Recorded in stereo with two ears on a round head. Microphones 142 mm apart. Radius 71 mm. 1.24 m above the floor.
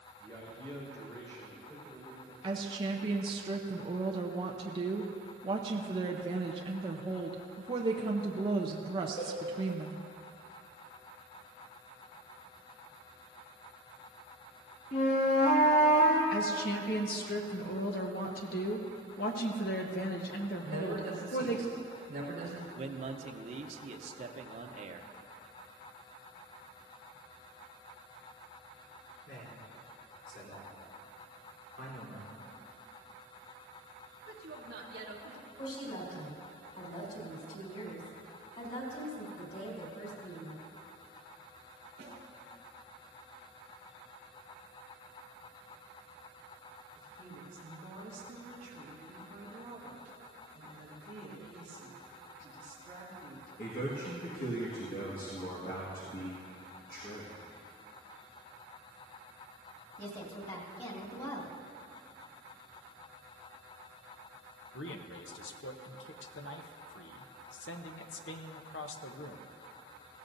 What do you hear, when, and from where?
0.2 s a man speaking: 15° left (ahead or behind), 4.5 m
2.4 s a woman speaking: 30° right (ahead or behind), 0.7 m
9.2 s a cowbell: 60° left (ahead or behind), 5 m
14.9 s a flute: 45° left (ahead or behind), 1.6 m
16.3 s a woman speaking: 65° left (ahead or behind), 1.2 m
20.6 s a man speaking: 55° right (ahead or behind), 4.5 m
22.8 s a man speaking: 40° right (ahead or behind), 0.8 m
29.3 s a man speaking: 85° left, 3.5 m
34.3 s a woman speaking: 60° right (ahead or behind), 1.7 m
35.6 s a woman speaking: 50° left (ahead or behind), 3.5 m
42.0 s a snare drum: 65° right (ahead or behind), 4.5 m
47.0 s a woman speaking: 35° right (ahead or behind), 2.5 m
53.6 s a man speaking: 60° left (ahead or behind), 1.7 m
60.0 s a woman speaking: 35° left (ahead or behind), 2 m
64.7 s a man speaking: 85° left, 0.8 m